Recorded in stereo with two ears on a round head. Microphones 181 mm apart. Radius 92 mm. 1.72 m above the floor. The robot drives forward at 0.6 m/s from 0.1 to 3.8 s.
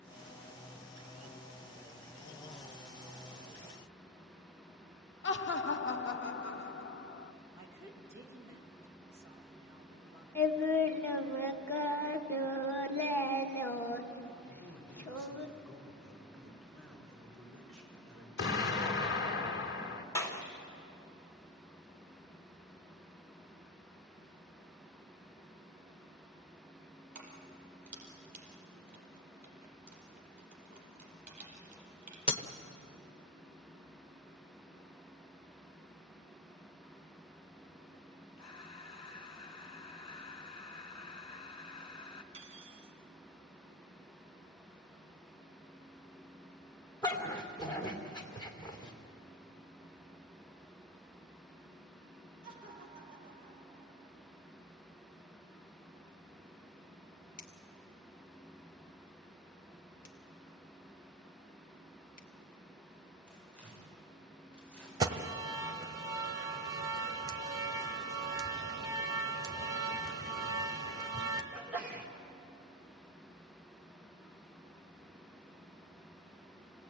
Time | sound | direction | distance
5.2 | laughter | 60° left (ahead or behind) | 0.9 m
7.5 | a woman speaking | 15° right (ahead or behind) | 2 m
10.3 | singing | 10° left (ahead or behind) | 1.5 m
14.5 | a man speaking | 5° left (ahead or behind) | 5.5 m
18.4 | an explosion | 55° left (ahead or behind) | 1.8 m
20.1 | a clap | 15° left (ahead or behind) | 2.5 m
27.1 | keys jangling | 40° right (ahead or behind) | 4.5 m
32.3 | breaking glass | 30° left (ahead or behind) | 1.1 m
38.4 | breathing | 25° left (ahead or behind) | 1.1 m
42.3 | cutlery clinking | 25° right (ahead or behind) | 1.6 m
47.0 | a dog barking | 25° left (ahead or behind) | 2.5 m
52.4 | laughter | 45° right (ahead or behind) | 2.5 m
57.4 | a finger snap | 45° left (ahead or behind) | 1.7 m
63.3 | tearing paper | 5° left (ahead or behind) | 7.5 m
65.0 | an alarm | 20° right (ahead or behind) | 1.4 m
71.5 | a sneeze | 5° right (ahead or behind) | 3 m